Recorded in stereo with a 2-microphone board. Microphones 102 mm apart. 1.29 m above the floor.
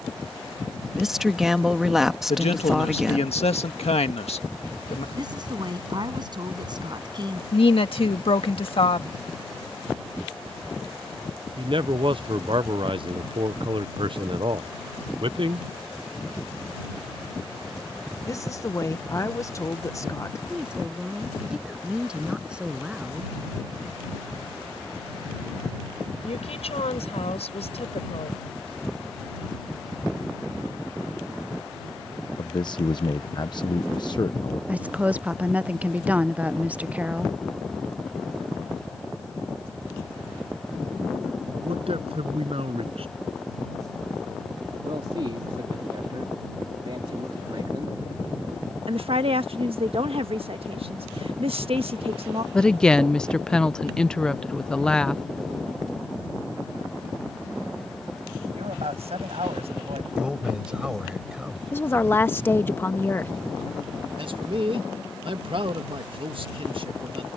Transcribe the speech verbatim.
Mister Gamble relapsed the into thought again. The incessant kindness. This is the way I was told that Scott came. Nina, too, broke into sob. He never was for barbarizing a poor colored person at all. Whipping? This is the way I was told that Scott... Please, Ola, I didn't mean to not so loud. Yuki-chan's house was typical. Of this he was made absolutely certain. I suppose, Papa, nothing can be done about Mister Carroll. What depth have we now reached? We'll see, said the professor, advancing with Franklin. And the Friday afternoons they don't have recitations. Miss Stacy takes them all. But again, Mister Pendleton interrupted with a laugh. You were about seven hours before the old man's hour had come. This was our last stage upon the earth. As for me, I'm proud of my close kinship with an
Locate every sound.
0.9 s a woman speaking: 5° right (ahead or behind)
2.3 s a man speaking: 85° left
5.2 s a woman speaking: 45° right (ahead or behind)
7.5 s a woman speaking: 60° left (ahead or behind)
11.6 s a man speaking: 55° right (ahead or behind)
18.2 s a woman speaking: 30° left (ahead or behind)
20.5 s a woman speaking: 10° right (ahead or behind)
26.2 s a woman speaking: 80° left
32.4 s a man speaking: 45° left (ahead or behind)
34.7 s a woman speaking: 15° right (ahead or behind)
41.6 s a man speaking: 65° right (ahead or behind)
44.8 s a man speaking: 55° right (ahead or behind)
48.9 s a woman speaking: 65° right (ahead or behind)
52.5 s a woman speaking: 5° left (ahead or behind)
58.5 s a man speaking: 80° right
60.1 s a man speaking: 10° right (ahead or behind)
61.7 s a woman speaking: 20° left (ahead or behind)
64.2 s a man speaking: 55° right (ahead or behind)